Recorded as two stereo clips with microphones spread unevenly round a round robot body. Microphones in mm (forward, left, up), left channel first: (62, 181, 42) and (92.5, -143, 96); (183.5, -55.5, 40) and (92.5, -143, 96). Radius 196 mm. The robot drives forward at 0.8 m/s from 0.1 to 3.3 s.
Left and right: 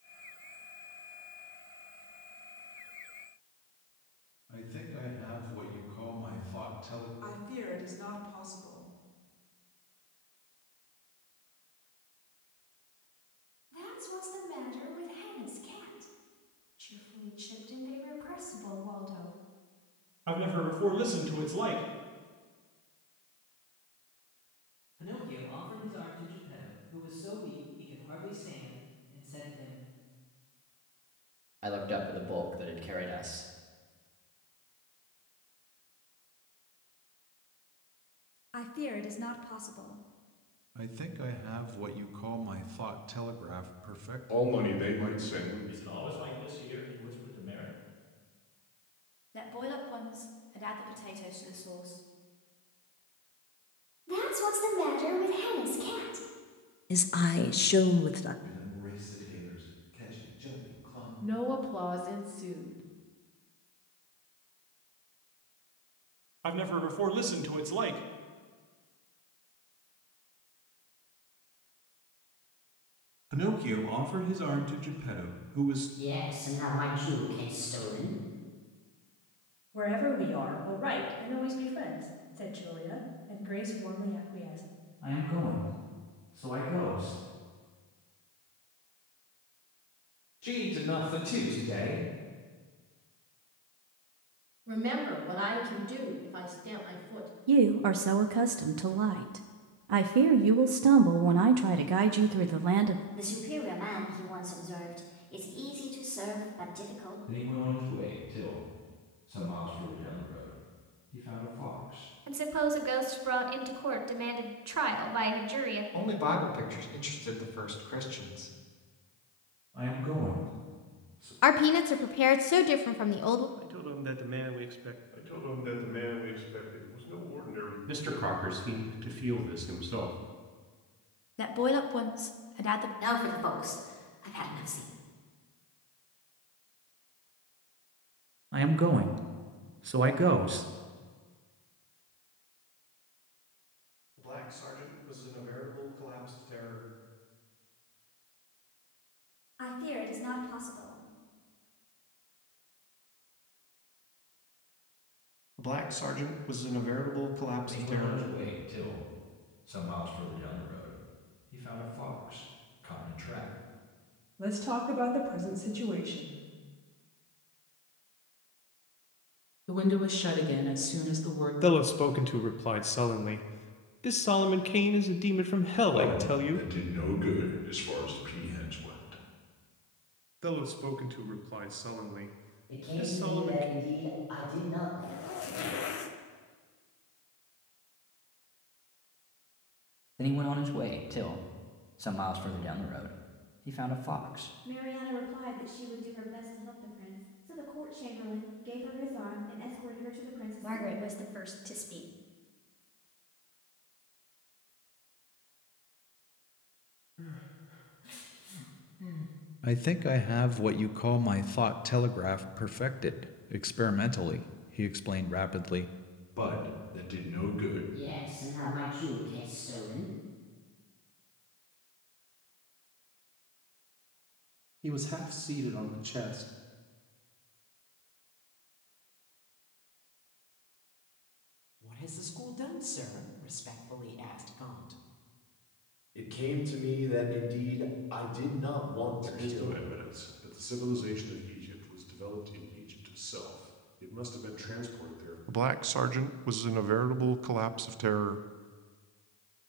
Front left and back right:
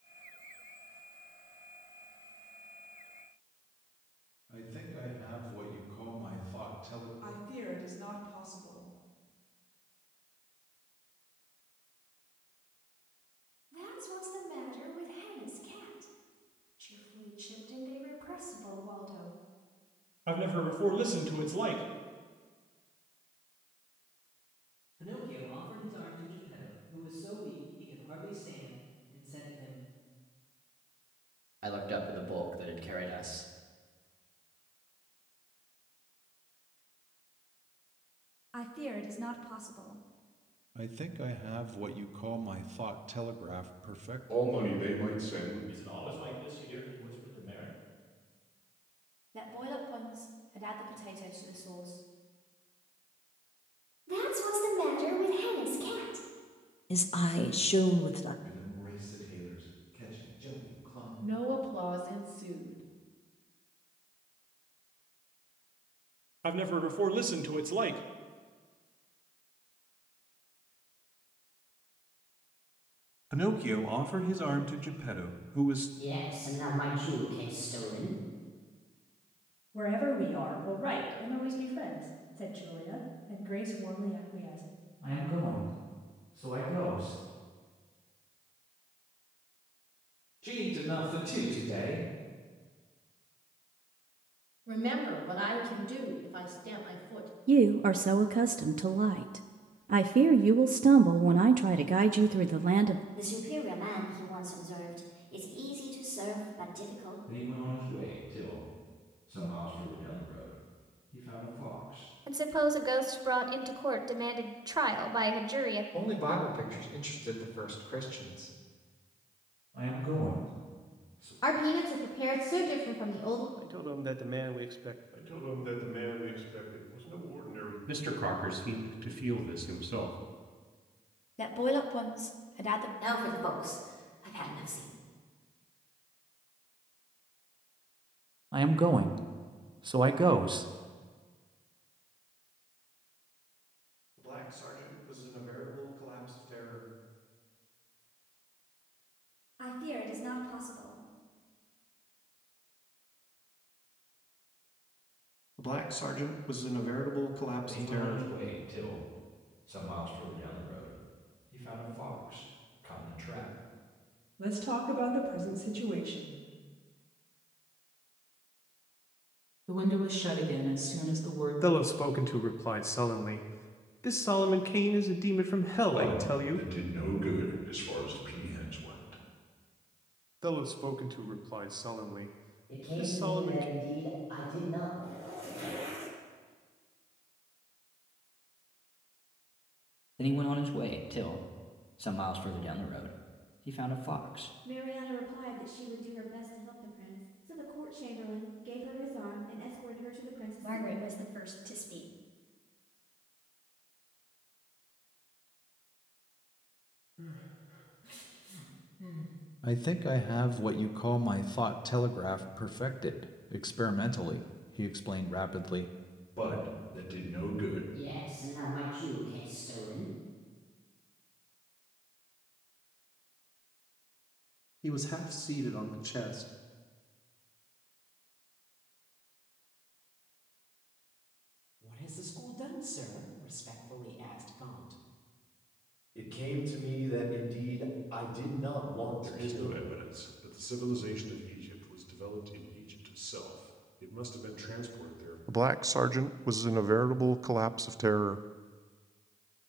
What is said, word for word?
I think I have what you call my thought tele. I fear it is not possible. That's what's the matter with Hannah's cat. Cheerfully chipped and irrepressible, Waldo. I've never before listened to its like. Pinocchio offered his arm to Geppetto, who was so weak he could hardly stand, and said to him, I looked up at the bulk that had carried us. I fear it is not possible. I think I have what you call my thought telegraph perfect. All money they might send. Is it always like this here? He whispered to Mary. Let boil up once and add the potatoes to the sauce. That's what's the matter with Hannah's cat. His eyes shone with thunder. And embrace the tailors, catching, jumping, clung. No applause ensued. I've never before listened to its like. Pinocchio offered his arm to Geppetto, who was... Yes, and now my jewel is stolen. Wherever we are, we'll write and always be friends, said Julia, and Grace warmly acquiesced. I am going, so I goes. She eats enough for two today. Remember what I can do if I stamp my foot. You are so accustomed to light. I fear you will stumble when I try to guide you through the land of... The superior man, he once observed, is easy to serve but difficult. Then he went on his way till, some miles further down the road, he found a fox. And suppose a ghost brought into court demanded trial by a jury of... Only Bible pictures interested the first Christians. I am going. So our peanuts are prepared so different from the old... I told him that the man we expected... I told him that the man we expected was no ordinary... Mister Crocker seemed to feel this himself. Let boil up once and add the... Now for the folks. I've had enough scene. I am going, so I goes. The Black Sergeant was in a veritable collapse of terror. I fear it is not possible. The Black Sergeant was in a veritable collapse of terror. He went on his way till, some miles further down the road, he found a fox caught in a trap. Let's talk about the present situation. The window was shut again as soon as the word... The love spoken to replied sullenly, This Solomon Kane is a demon from hell, I tell you. It did no good as far as the peahens went. The love spoken to replied sullenly, This Solomon Kane... I did not. Then he went on his way till, some miles further down the road, he found a fox. Mariana replied that she would do her best to help the prince, so the court chamberlain gave her his arm and escorted her to the prince's... Margaret was the first to speak. I think I have what you call my thought telegraph perfected, experimentally, he explained rapidly. But that did no good. Yes, and now my jewel is stolen. He was half seated on the chest. What has the school done, sir? Respectfully asked Gaunt. It came to me that indeed I did not want to. There is no evidence that the civilization of Egypt was developed in Egypt itself. It must have been transported there. The Black Sergeant was in a veritable collapse of terror.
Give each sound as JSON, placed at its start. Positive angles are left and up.
{"t": 4.5, "sound": "a man speaking", "azimuth_deg": 135, "distance_m": 2.5}
{"t": 7.2, "sound": "a woman speaking", "azimuth_deg": 75, "distance_m": 2.5}
{"t": 13.7, "sound": "a woman speaking", "azimuth_deg": 145, "distance_m": 5.0}
{"t": 20.3, "sound": "a man speaking", "azimuth_deg": -125, "distance_m": 1.4}
{"t": 25.0, "sound": "a man speaking", "azimuth_deg": 135, "distance_m": 3.0}
{"t": 31.6, "sound": "a man speaking", "azimuth_deg": -155, "distance_m": 1.3}
{"t": 38.5, "sound": "a woman speaking", "azimuth_deg": 100, "distance_m": 1.0}
{"t": 40.8, "sound": "a man speaking", "azimuth_deg": -90, "distance_m": 0.7}
{"t": 44.3, "sound": "a man speaking", "azimuth_deg": 135, "distance_m": 2.5}
{"t": 45.7, "sound": "a man speaking", "azimuth_deg": 145, "distance_m": 5.0}
{"t": 49.3, "sound": "a woman speaking", "azimuth_deg": 145, "distance_m": 2.0}
{"t": 54.1, "sound": "a woman speaking", "azimuth_deg": 170, "distance_m": 3.5}
{"t": 56.9, "sound": "a woman speaking", "azimuth_deg": 40, "distance_m": 0.8}
{"t": 58.4, "sound": "a man speaking", "azimuth_deg": 105, "distance_m": 3.5}
{"t": 61.2, "sound": "a woman speaking", "azimuth_deg": 180, "distance_m": 1.2}
{"t": 66.4, "sound": "a man speaking", "azimuth_deg": -115, "distance_m": 0.8}
{"t": 73.3, "sound": "a man speaking", "azimuth_deg": -45, "distance_m": 1.2}
{"t": 76.0, "sound": "a woman speaking", "azimuth_deg": 65, "distance_m": 2.0}
{"t": 79.7, "sound": "a woman speaking", "azimuth_deg": 125, "distance_m": 4.0}
{"t": 85.0, "sound": "a man speaking", "azimuth_deg": 95, "distance_m": 4.5}
{"t": 90.4, "sound": "a man speaking", "azimuth_deg": 120, "distance_m": 2.0}
{"t": 94.7, "sound": "a woman speaking", "azimuth_deg": -155, "distance_m": 1.9}
{"t": 97.5, "sound": "a woman speaking", "azimuth_deg": -95, "distance_m": 0.5}
{"t": 103.1, "sound": "a woman speaking", "azimuth_deg": 180, "distance_m": 2.5}
{"t": 107.3, "sound": "a man speaking", "azimuth_deg": 85, "distance_m": 4.5}
{"t": 112.3, "sound": "a woman speaking", "azimuth_deg": -55, "distance_m": 1.1}
{"t": 115.9, "sound": "a man speaking", "azimuth_deg": 95, "distance_m": 2.0}
{"t": 119.7, "sound": "a man speaking", "azimuth_deg": -165, "distance_m": 2.0}
{"t": 121.4, "sound": "a woman speaking", "azimuth_deg": 80, "distance_m": 0.5}
{"t": 123.6, "sound": "a man speaking", "azimuth_deg": -55, "distance_m": 0.8}
{"t": 125.1, "sound": "a man speaking", "azimuth_deg": 155, "distance_m": 3.0}
{"t": 127.9, "sound": "a man speaking", "azimuth_deg": -140, "distance_m": 1.5}
{"t": 131.4, "sound": "a woman speaking", "azimuth_deg": 50, "distance_m": 1.2}
{"t": 133.0, "sound": "a woman speaking", "azimuth_deg": 75, "distance_m": 2.5}
{"t": 138.5, "sound": "a man speaking", "azimuth_deg": -65, "distance_m": 0.7}
{"t": 144.2, "sound": "a man speaking", "azimuth_deg": 130, "distance_m": 3.5}
{"t": 149.6, "sound": "a woman speaking", "azimuth_deg": 150, "distance_m": 2.5}
{"t": 155.6, "sound": "a man speaking", "azimuth_deg": 35, "distance_m": 1.7}
{"t": 157.7, "sound": "a man speaking", "azimuth_deg": 145, "distance_m": 5.0}
{"t": 164.4, "sound": "a woman speaking", "azimuth_deg": -170, "distance_m": 1.2}
{"t": 169.7, "sound": "a woman speaking", "azimuth_deg": 130, "distance_m": 1.5}
{"t": 171.6, "sound": "a man speaking", "azimuth_deg": 45, "distance_m": 0.7}
{"t": 175.9, "sound": "a man speaking", "azimuth_deg": 115, "distance_m": 3.5}
{"t": 180.4, "sound": "a man speaking", "azimuth_deg": -55, "distance_m": 0.9}
{"t": 182.7, "sound": "a man speaking", "azimuth_deg": 90, "distance_m": 3.0}
{"t": 185.0, "sound": "a zipper", "azimuth_deg": 140, "distance_m": 0.6}
{"t": 190.2, "sound": "a man speaking", "azimuth_deg": 20, "distance_m": 1.4}
{"t": 194.7, "sound": "a woman speaking", "azimuth_deg": 175, "distance_m": 1.6}
{"t": 200.6, "sound": "a woman speaking", "azimuth_deg": 180, "distance_m": 1.5}
{"t": 207.2, "sound": "crying", "azimuth_deg": 135, "distance_m": 2.5}
{"t": 209.6, "sound": "a man speaking", "azimuth_deg": 45, "distance_m": 0.6}
{"t": 216.4, "sound": "a man speaking", "azimuth_deg": 80, "distance_m": 2.5}
{"t": 217.9, "sound": "a woman speaking", "azimuth_deg": 130, "distance_m": 4.5}
{"t": 224.8, "sound": "a man speaking", "azimuth_deg": -5, "distance_m": 1.1}
{"t": 231.8, "sound": "a woman speaking", "azimuth_deg": 110, "distance_m": 1.9}
{"t": 236.2, "sound": "a man speaking", "azimuth_deg": 105, "distance_m": 3.0}
{"t": 239.2, "sound": "a man speaking", "azimuth_deg": -150, "distance_m": 1.4}
{"t": 245.5, "sound": "a man speaking", "azimuth_deg": -50, "distance_m": 0.5}